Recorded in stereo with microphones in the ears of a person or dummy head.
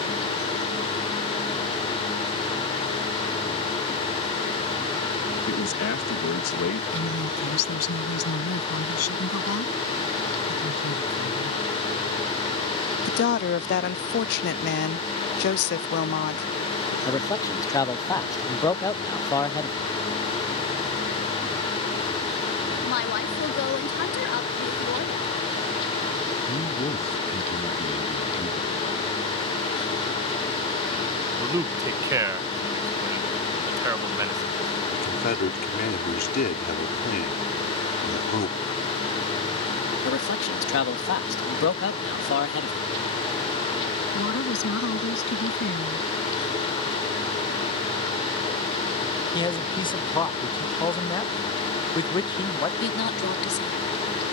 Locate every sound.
5.5 s a man speaking: 70° left (ahead or behind)
6.9 s a woman speaking: 90° left
13.1 s a woman speaking: 55° left (ahead or behind)
17.1 s a man speaking: 20° left (ahead or behind)
22.8 s a woman speaking: 50° left (ahead or behind)
26.4 s a man speaking: 30° left (ahead or behind)
31.4 s a man speaking: 15° right (ahead or behind)
34.9 s a man speaking: 45° left (ahead or behind)
40.0 s a man speaking: 70° left (ahead or behind)
44.1 s a woman speaking: 65° left (ahead or behind)
49.3 s a man speaking: 20° left (ahead or behind)
52.8 s a woman speaking: 60° left (ahead or behind)